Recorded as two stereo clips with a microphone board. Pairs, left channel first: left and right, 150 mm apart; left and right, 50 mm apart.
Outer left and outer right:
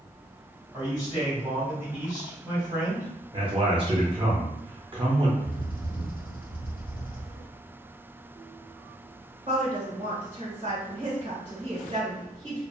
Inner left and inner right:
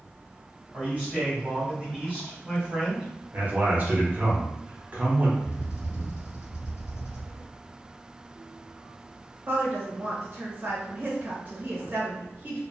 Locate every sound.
0.7 s a man speaking: 20° right (ahead or behind), 1.8 m
3.3 s a man speaking: 35° right (ahead or behind), 0.9 m
5.4 s a bird: 75° left (ahead or behind), 0.7 m
9.5 s a woman speaking: 40° right (ahead or behind), 1.7 m